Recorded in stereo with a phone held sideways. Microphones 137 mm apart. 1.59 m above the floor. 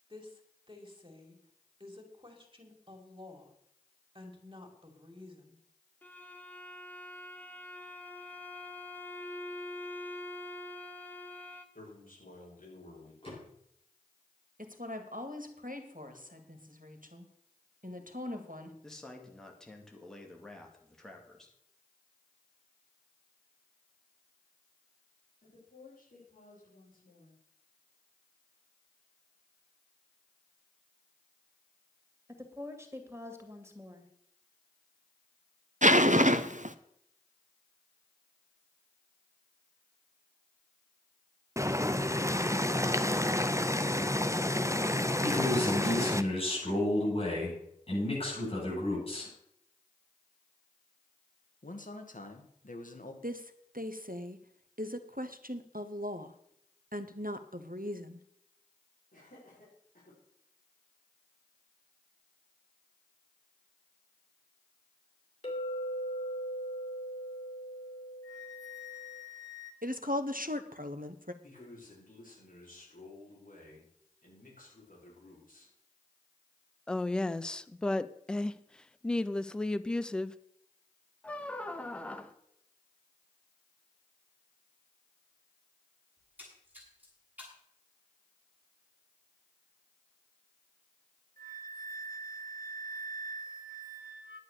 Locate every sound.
0.1 s a woman speaking: 40° right (ahead or behind), 2.5 m
6.0 s a violin: 15° left (ahead or behind), 1.6 m
11.8 s a man speaking: 80° left, 6 m
13.2 s a door slam: 40° left (ahead or behind), 7.5 m
14.6 s a woman speaking: 75° right (ahead or behind), 1.9 m
18.8 s a man speaking: 5° left (ahead or behind), 2 m
25.4 s a woman speaking: 85° left, 6 m
32.3 s a woman speaking: 20° right (ahead or behind), 2.5 m
35.8 s a zipper: 60° right (ahead or behind), 0.7 m
41.6 s boiling: 20° right (ahead or behind), 0.6 m
45.2 s a man speaking: 45° left (ahead or behind), 9.5 m
51.6 s a man speaking: 65° left (ahead or behind), 1.9 m
53.2 s a woman speaking: 85° right, 0.8 m
59.1 s laughter: 75° left (ahead or behind), 6 m
65.4 s a clink: 45° left (ahead or behind), 2.5 m
68.2 s a flute: 70° right (ahead or behind), 2 m
69.8 s a woman speaking: 75° right (ahead or behind), 1.0 m
71.4 s a man speaking: 75° left (ahead or behind), 5.5 m
76.9 s a woman speaking: 5° left (ahead or behind), 0.6 m
81.2 s a squeak: 10° left (ahead or behind), 0.9 m
86.2 s a splash: 10° right (ahead or behind), 6 m
91.4 s a flute: 80° right, 1.5 m